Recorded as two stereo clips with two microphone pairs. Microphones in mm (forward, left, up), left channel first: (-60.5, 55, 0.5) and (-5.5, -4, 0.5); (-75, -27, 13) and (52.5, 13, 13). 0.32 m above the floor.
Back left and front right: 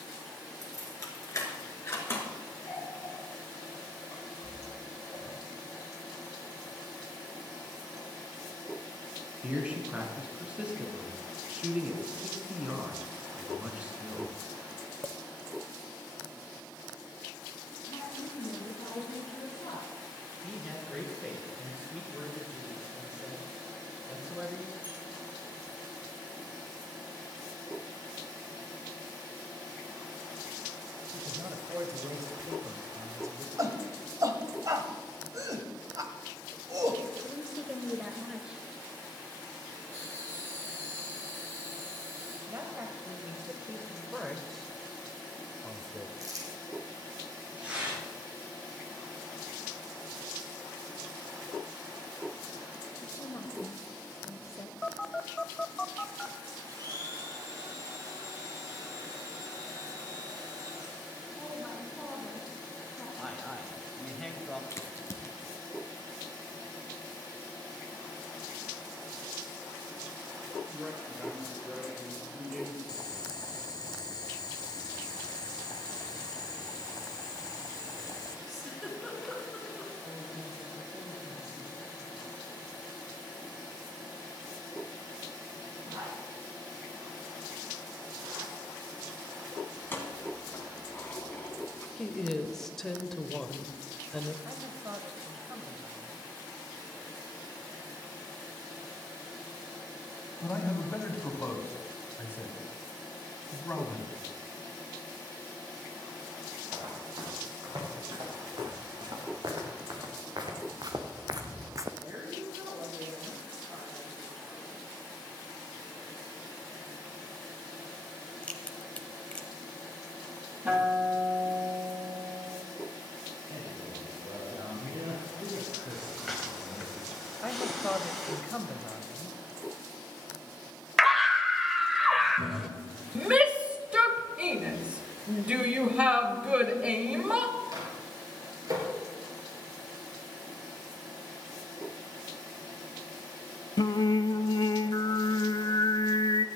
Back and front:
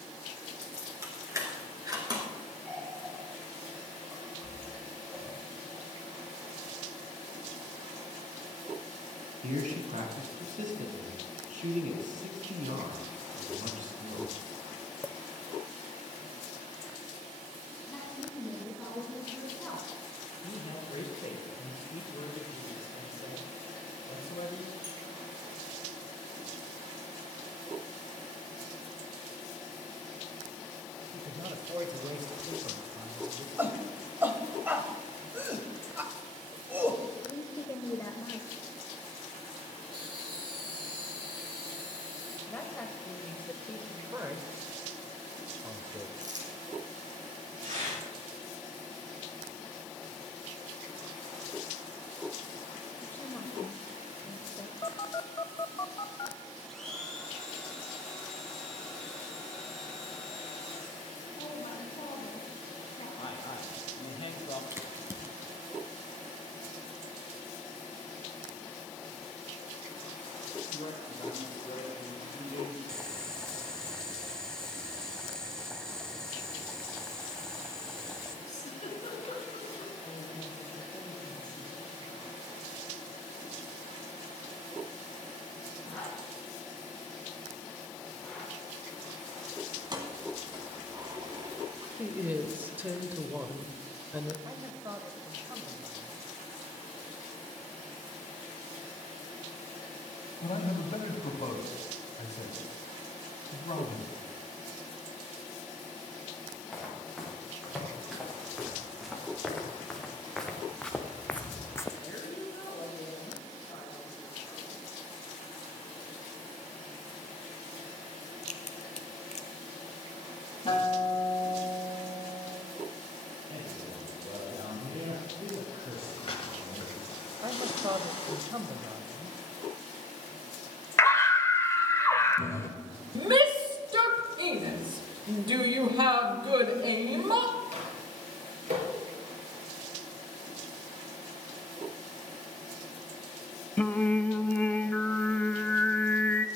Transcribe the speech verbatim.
Here she practiced persistently, shooting at sixty yards with much skill. He had great faith and sweet words of Jesus and said, "Whatsoever you wish." He could not afford to waste a paper on this. She can do that much. That practically means the patient first. Sounds good. It is ten to one, and it... I had thought it was coming. But I have a better proposal, I said. Rowan. I had thought it incumbent on him. Mister Enos, do you have good aim?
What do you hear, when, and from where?
0.6 s keys jangling: 90° left, 3.5 m; by 2.2 s 75° left, 3 m
2.6 s a running tap: 90° left, 6.5 m
9.4 s a man speaking: 25° left, 3 m
15.0 s a clink: 95° right, 0.5 m
17.9 s a woman speaking: 120° left, 3.5 m
20.4 s a man speaking: 125° right, 3.5 m
24.8 s a squeak: 40° right, 4 m
31.1 s a man speaking: 25° right, 1.4 m
33.6 s a shout: 50° right, 1.7 m
37.1 s a woman speaking: 125° right, 1.0 m
39.9 s laughter: 70° left, 6 m
42.5 s a woman speaking: 90° right, 1.2 m
44.1 s a man speaking: 55° left, 1.0 m
46.2 s crumpling: 5° right, 3.5 m
47.6 s tearing paper: 30° left, 6.5 m
53.0 s a woman speaking: 130° left, 1.1 m
54.8 s a phone buzzing: 160° right, 0.5 m
56.7 s a blender: 75° right, 4 m
61.4 s a woman speaking: 145° right, 2.5 m
63.2 s a man speaking: 145° right, 2 m
64.7 s a crack: 85° left, 1.7 m
70.7 s a man speaking: 130° right, 5.5 m
72.9 s boiling: 115° left, 1.1 m
78.5 s a giggle: 135° right, 4 m
80.0 s a woman speaking: 80° right, 7 m
85.8 s a zipper: 85° right, 5.5 m
89.7 s keys jangling: 75° left, 2 m
92.0 s a woman speaking: 70° left, 1.0 m
94.5 s a man speaking: 30° right, 1.5 m
100.4 s a man speaking: 170° right, 1.9 m
106.7 s footsteps: 70° right, 6.5 m; by 111.9 s 95° right, 0.8 m
112.0 s a woman speaking: 95° right, 5.5 m
118.4 s a crack: 160° right, 1.0 m
120.6 s a guitar: 110° right, 7 m
123.5 s a man speaking: 25° right, 3.5 m
125.9 s breathing: 140° right, 2 m
127.4 s a man speaking: 55° left, 1.2 m
131.0 s a scream: 140° right, 1.0 m
133.2 s a shout: 20° left, 1.2 m
137.7 s a microwave: 10° right, 4 m
143.8 s singing: 120° left, 0.5 m